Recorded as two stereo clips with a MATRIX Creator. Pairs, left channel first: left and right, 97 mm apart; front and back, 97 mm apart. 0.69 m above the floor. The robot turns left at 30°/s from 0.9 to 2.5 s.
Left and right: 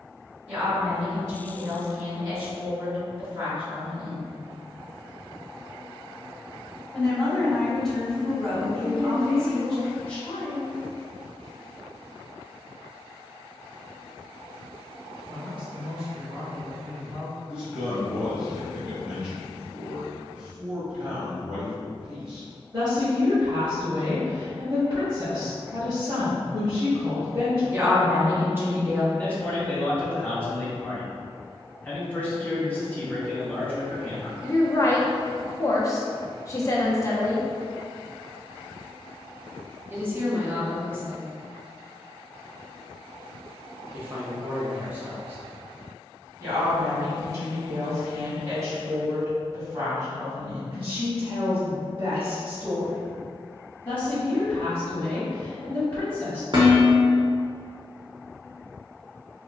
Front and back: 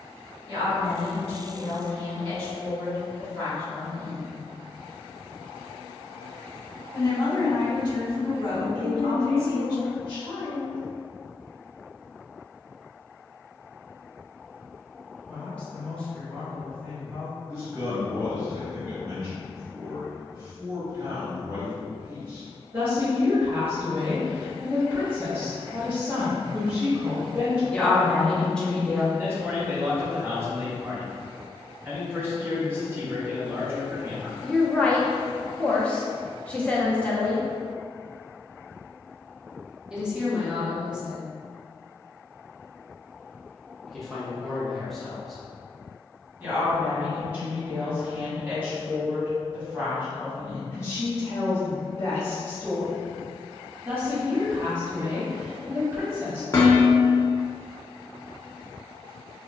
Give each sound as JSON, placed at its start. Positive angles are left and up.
{"t": 0.5, "sound": "a woman speaking", "azimuth_deg": 10, "distance_m": 1.7}
{"t": 6.9, "sound": "a woman speaking", "azimuth_deg": 10, "distance_m": 1.4}
{"t": 8.8, "sound": "a woman speaking", "azimuth_deg": 15, "distance_m": 1.4}
{"t": 15.3, "sound": "a man speaking", "azimuth_deg": -75, "distance_m": 1.3}
{"t": 17.5, "sound": "a man speaking", "azimuth_deg": -160, "distance_m": 0.9}
{"t": 22.7, "sound": "a woman speaking", "azimuth_deg": -120, "distance_m": 0.9}
{"t": 27.7, "sound": "a woman speaking", "azimuth_deg": -70, "distance_m": 0.7}
{"t": 29.1, "sound": "a man speaking", "azimuth_deg": 145, "distance_m": 0.5}
{"t": 34.4, "sound": "a woman speaking", "azimuth_deg": 70, "distance_m": 0.5}
{"t": 39.9, "sound": "a woman speaking", "azimuth_deg": -115, "distance_m": 0.6}
{"t": 43.9, "sound": "a man speaking", "azimuth_deg": -85, "distance_m": 0.6}
{"t": 46.4, "sound": "a woman speaking", "azimuth_deg": -120, "distance_m": 1.4}
{"t": 50.7, "sound": "a woman speaking", "azimuth_deg": -60, "distance_m": 1.3}
{"t": 53.9, "sound": "a woman speaking", "azimuth_deg": 140, "distance_m": 1.1}
{"t": 56.5, "sound": "dishes clattering", "azimuth_deg": -55, "distance_m": 0.7}